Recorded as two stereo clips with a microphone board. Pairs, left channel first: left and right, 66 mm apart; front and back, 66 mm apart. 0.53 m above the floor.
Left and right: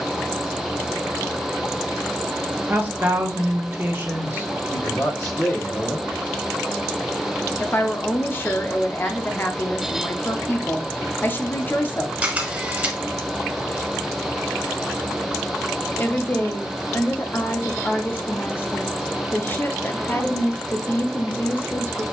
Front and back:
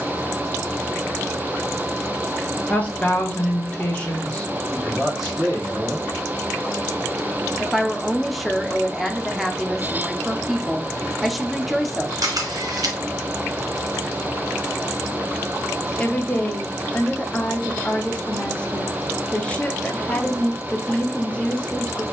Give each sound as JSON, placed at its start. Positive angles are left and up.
{"t": 2.7, "sound": "a woman speaking", "azimuth_deg": -55, "distance_m": 1.2}
{"t": 4.7, "sound": "a man speaking", "azimuth_deg": 100, "distance_m": 1.5}
{"t": 7.6, "sound": "a woman speaking", "azimuth_deg": 90, "distance_m": 0.7}
{"t": 12.2, "sound": "a camera shutter", "azimuth_deg": -160, "distance_m": 1.4}
{"t": 16.0, "sound": "a woman speaking", "azimuth_deg": 60, "distance_m": 0.8}